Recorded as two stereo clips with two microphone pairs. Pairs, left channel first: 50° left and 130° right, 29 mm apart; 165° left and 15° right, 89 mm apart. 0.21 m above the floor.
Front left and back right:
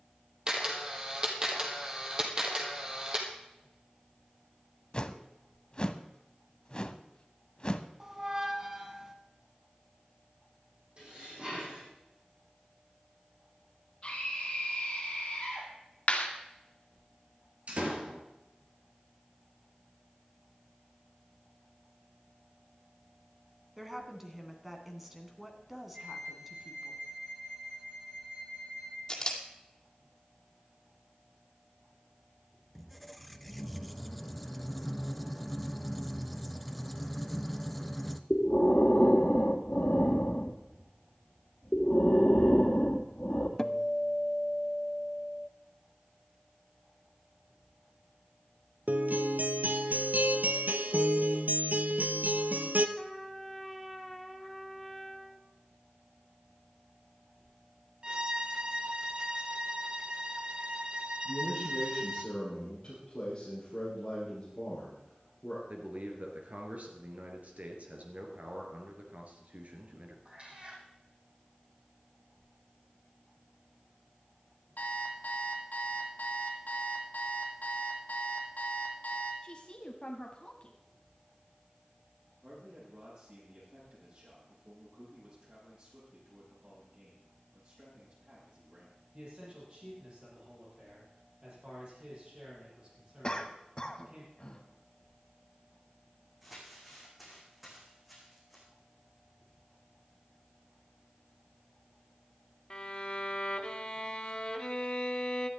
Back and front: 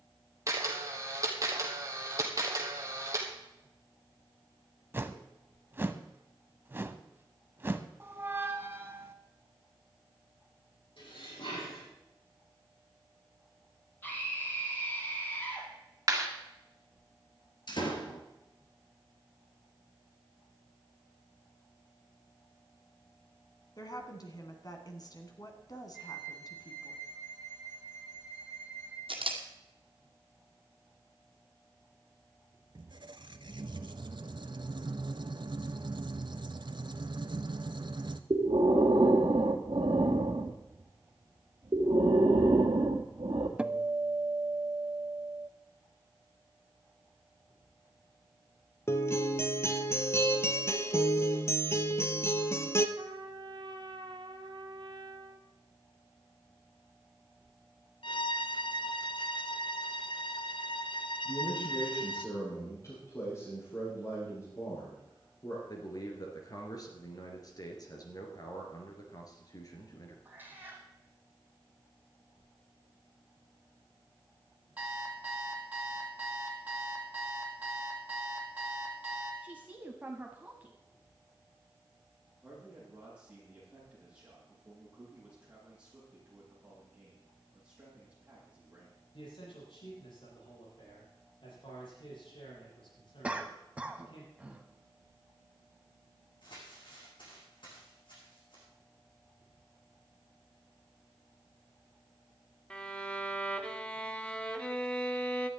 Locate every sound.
0.5 s a camera shutter: 65° right, 2 m
4.9 s a whoosh: 25° left, 0.8 m
8.0 s a squeak: 70° right, 1.4 m
11.0 s dishes clattering: straight behind, 6.5 m
14.0 s a scream: 100° left, 6 m
16.1 s a clap: 30° left, 2 m
17.7 s a door slam: 165° right, 2.5 m
23.8 s a woman speaking: 150° left, 2.0 m
25.9 s a flute: 95° right, 6 m
29.1 s a camera shutter: 15° right, 2.0 m
32.8 s a squeak: 40° right, 0.7 m
38.3 s breathing: 5° left, 1.7 m
43.6 s a guitar: 40° left, 0.5 m
48.9 s a guitar: 135° right, 0.8 m
53.0 s a trumpet: 40° right, 1.2 m
58.0 s a violin: straight behind, 0.8 m
61.2 s a man speaking: 115° left, 6.5 m
65.7 s a man speaking: 155° right, 3 m
70.2 s a cat meowing: 80° right, 3 m
74.8 s an alarm clock: 60° left, 2.5 m
79.4 s a woman speaking: 45° left, 1.2 m
82.4 s a man speaking: 90° right, 9 m
89.1 s a man speaking: 175° left, 7.5 m
93.2 s a cough: 45° left, 1.4 m
96.4 s crumpling: 145° left, 5.5 m
102.7 s a violin: 95° left, 0.9 m